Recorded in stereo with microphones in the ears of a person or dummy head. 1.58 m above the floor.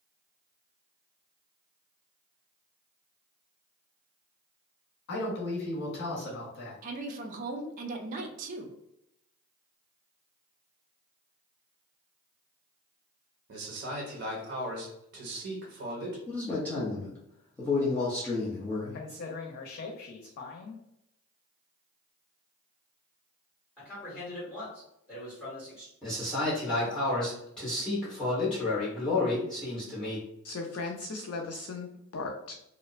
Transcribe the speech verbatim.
I don't believe he will tell us about that. In a society like ours, to seek for little. What is my time limit? Avoiding all strain and worry. In a society like ours, to seek for literary glory seems to me. Sir Francis Levison Bart.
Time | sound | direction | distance
5.1 | a man speaking | 70° left (ahead or behind) | 1.2 m
6.8 | a woman speaking | 50° right (ahead or behind) | 0.5 m
13.5 | a man speaking | 45° right (ahead or behind) | 0.5 m
16.3 | a man speaking | 10° left (ahead or behind) | 0.7 m
18.9 | a man speaking | 55° left (ahead or behind) | 0.6 m
23.8 | a man speaking | 5° right (ahead or behind) | 1.7 m
26.0 | a man speaking | 5° left (ahead or behind) | 1.2 m
30.4 | a woman speaking | 85° left | 0.6 m